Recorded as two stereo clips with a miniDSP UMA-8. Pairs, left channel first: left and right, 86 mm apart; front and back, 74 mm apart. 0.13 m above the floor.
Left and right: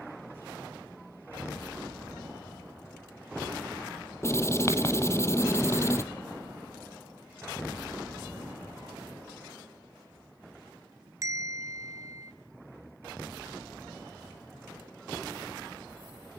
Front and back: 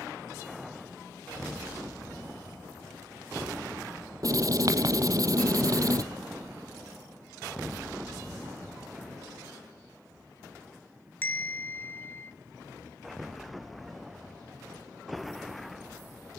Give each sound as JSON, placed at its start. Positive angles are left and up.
{"t": 4.2, "sound": "writing", "azimuth_deg": 145, "distance_m": 1.1}
{"t": 11.2, "sound": "a bell", "azimuth_deg": -55, "distance_m": 0.6}